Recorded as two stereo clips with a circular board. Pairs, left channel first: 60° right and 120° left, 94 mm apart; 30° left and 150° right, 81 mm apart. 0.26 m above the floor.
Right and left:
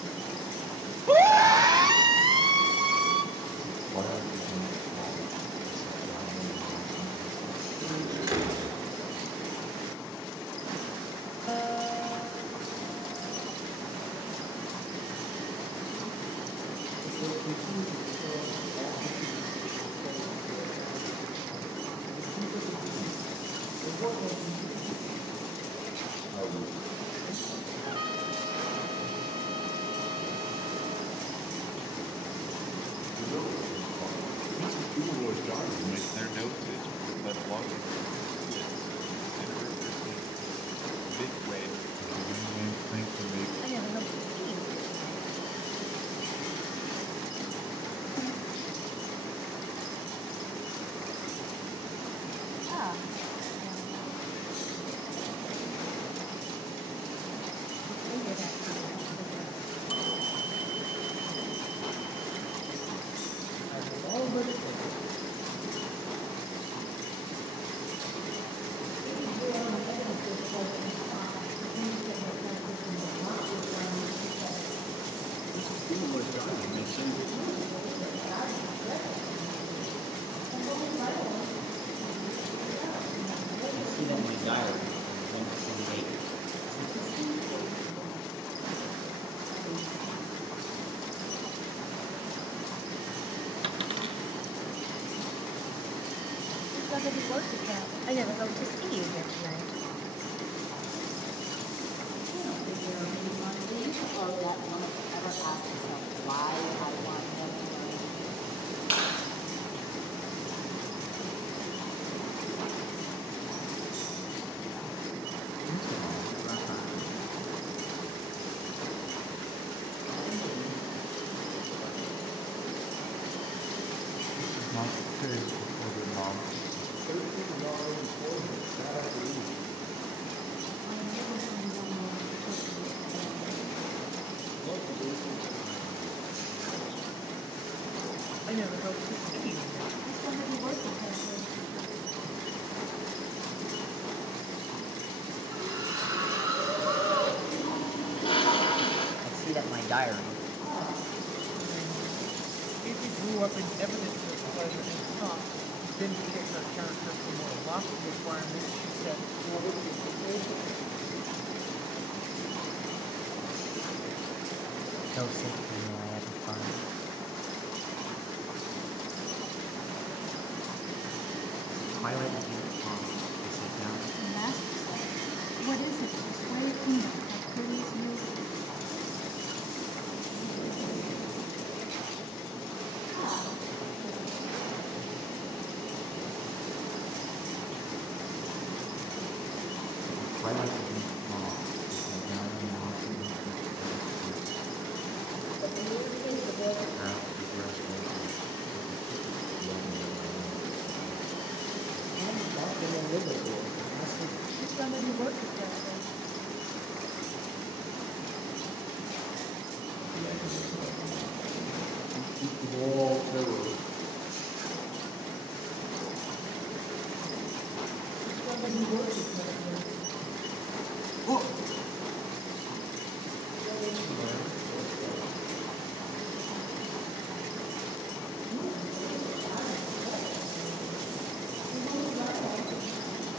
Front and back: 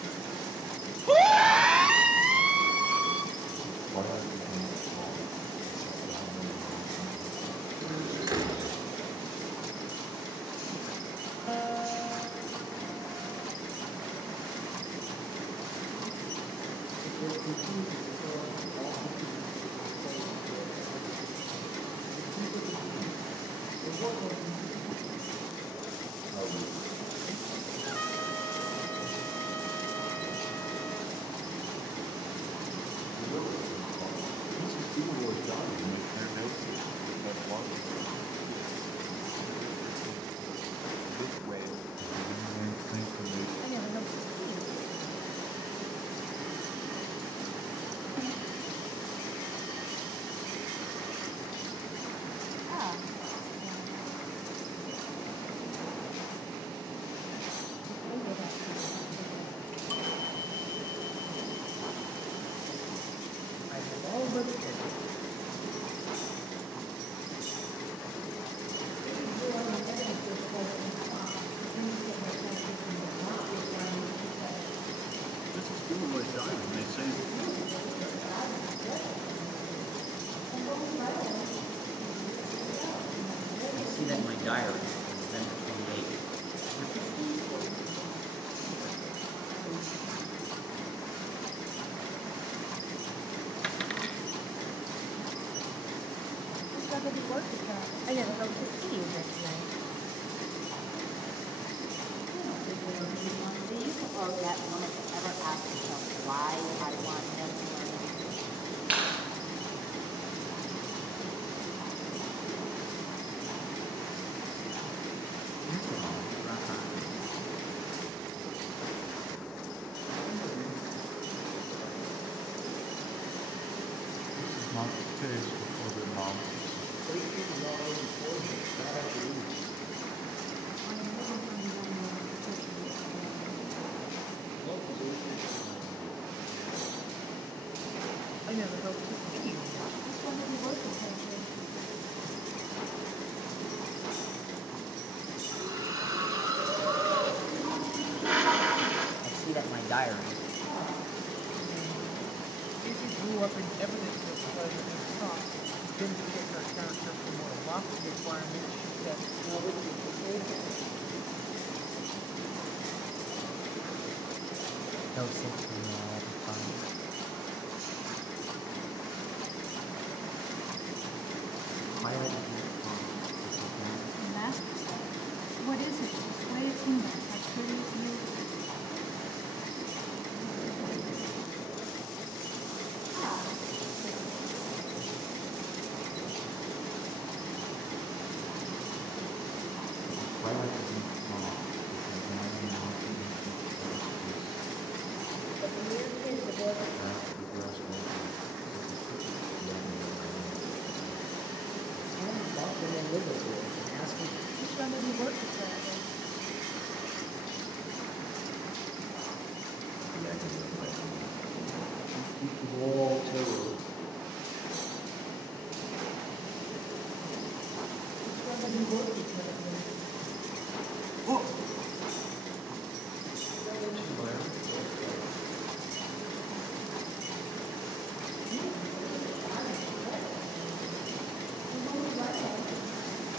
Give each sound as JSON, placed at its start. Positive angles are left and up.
{"t": 1.1, "sound": "a scream", "azimuth_deg": 135, "distance_m": 0.9}
{"t": 3.5, "sound": "a man speaking", "azimuth_deg": 75, "distance_m": 5.0}
{"t": 7.8, "sound": "a door slam", "azimuth_deg": 165, "distance_m": 3.5}
{"t": 11.5, "sound": "a guitar", "azimuth_deg": -10, "distance_m": 0.8}
{"t": 17.0, "sound": "a man speaking", "azimuth_deg": 70, "distance_m": 5.5}
{"t": 22.3, "sound": "a man speaking", "azimuth_deg": 70, "distance_m": 7.0}
{"t": 27.8, "sound": "a trumpet", "azimuth_deg": 95, "distance_m": 1.8}
{"t": 33.1, "sound": "a man speaking", "azimuth_deg": 65, "distance_m": 8.5}
{"t": 34.6, "sound": "a man speaking", "azimuth_deg": 35, "distance_m": 5.0}
{"t": 36.1, "sound": "a man speaking", "azimuth_deg": -140, "distance_m": 1.2}
{"t": 42.0, "sound": "a man speaking", "azimuth_deg": 40, "distance_m": 1.7}
{"t": 43.6, "sound": "a woman speaking", "azimuth_deg": 10, "distance_m": 1.1}
{"t": 48.2, "sound": "a snare drum", "azimuth_deg": -100, "distance_m": 1.1}
{"t": 52.7, "sound": "a woman speaking", "azimuth_deg": 170, "distance_m": 1.4}
{"t": 57.9, "sound": "a man speaking", "azimuth_deg": 30, "distance_m": 5.0}
{"t": 59.6, "sound": "a chime", "azimuth_deg": -40, "distance_m": 4.0}
{"t": 63.7, "sound": "a man speaking", "azimuth_deg": -25, "distance_m": 4.5}
{"t": 69.0, "sound": "a woman speaking", "azimuth_deg": 85, "distance_m": 6.5}
{"t": 75.5, "sound": "a man speaking", "azimuth_deg": -50, "distance_m": 3.5}
{"t": 77.3, "sound": "a woman speaking", "azimuth_deg": 95, "distance_m": 8.5}
{"t": 83.8, "sound": "a man speaking", "azimuth_deg": 110, "distance_m": 4.0}
{"t": 86.9, "sound": "a woman speaking", "azimuth_deg": 135, "distance_m": 9.5}
{"t": 93.6, "sound": "a dropped coin", "azimuth_deg": 110, "distance_m": 1.2}
{"t": 96.7, "sound": "a woman speaking", "azimuth_deg": 65, "distance_m": 1.1}
{"t": 98.1, "sound": "a woman speaking", "azimuth_deg": -130, "distance_m": 1.1}
{"t": 102.3, "sound": "a woman speaking", "azimuth_deg": 45, "distance_m": 7.5}
{"t": 103.7, "sound": "a woman speaking", "azimuth_deg": -75, "distance_m": 2.5}
{"t": 108.9, "sound": "a clap", "azimuth_deg": 135, "distance_m": 5.0}
{"t": 115.7, "sound": "a man speaking", "azimuth_deg": -20, "distance_m": 4.0}
{"t": 120.2, "sound": "a man speaking", "azimuth_deg": 95, "distance_m": 9.0}
{"t": 124.4, "sound": "a man speaking", "azimuth_deg": -30, "distance_m": 2.0}
{"t": 127.1, "sound": "a woman speaking", "azimuth_deg": 110, "distance_m": 4.5}
{"t": 130.9, "sound": "a woman speaking", "azimuth_deg": 145, "distance_m": 2.5}
{"t": 134.6, "sound": "a man speaking", "azimuth_deg": 30, "distance_m": 4.0}
{"t": 138.5, "sound": "a woman speaking", "azimuth_deg": -170, "distance_m": 0.9}
{"t": 140.1, "sound": "a woman speaking", "azimuth_deg": 65, "distance_m": 1.9}
{"t": 145.5, "sound": "a splash", "azimuth_deg": 165, "distance_m": 3.0}
{"t": 147.4, "sound": "a toilet flushing", "azimuth_deg": -75, "distance_m": 2.5}
{"t": 149.2, "sound": "a man speaking", "azimuth_deg": 70, "distance_m": 1.1}
{"t": 150.6, "sound": "a woman speaking", "azimuth_deg": 65, "distance_m": 6.5}
{"t": 152.8, "sound": "a woman speaking", "azimuth_deg": 70, "distance_m": 1.0}
{"t": 159.4, "sound": "a woman speaking", "azimuth_deg": -45, "distance_m": 4.0}
{"t": 165.2, "sound": "a man speaking", "azimuth_deg": 0, "distance_m": 1.0}
{"t": 171.7, "sound": "a man speaking", "azimuth_deg": 20, "distance_m": 3.0}
{"t": 174.2, "sound": "a woman speaking", "azimuth_deg": -20, "distance_m": 1.7}
{"t": 180.3, "sound": "an explosion", "azimuth_deg": -35, "distance_m": 4.0}
{"t": 183.1, "sound": "a woman speaking", "azimuth_deg": 135, "distance_m": 9.5}
{"t": 190.1, "sound": "a man speaking", "azimuth_deg": 50, "distance_m": 3.5}
{"t": 195.6, "sound": "a woman speaking", "azimuth_deg": -30, "distance_m": 4.5}
{"t": 197.0, "sound": "a man speaking", "azimuth_deg": 35, "distance_m": 3.5}
{"t": 199.5, "sound": "a man speaking", "azimuth_deg": 80, "distance_m": 3.5}
{"t": 202.1, "sound": "a man speaking", "azimuth_deg": 125, "distance_m": 6.0}
{"t": 204.6, "sound": "a woman speaking", "azimuth_deg": 130, "distance_m": 1.4}
{"t": 210.0, "sound": "a man speaking", "azimuth_deg": 135, "distance_m": 4.0}
{"t": 212.1, "sound": "a man speaking", "azimuth_deg": 60, "distance_m": 8.5}
{"t": 218.2, "sound": "a woman speaking", "azimuth_deg": 90, "distance_m": 8.0}
{"t": 221.3, "sound": "a shout", "azimuth_deg": -100, "distance_m": 1.5}
{"t": 223.6, "sound": "a man speaking", "azimuth_deg": 115, "distance_m": 7.0}
{"t": 228.5, "sound": "a woman speaking", "azimuth_deg": 130, "distance_m": 9.5}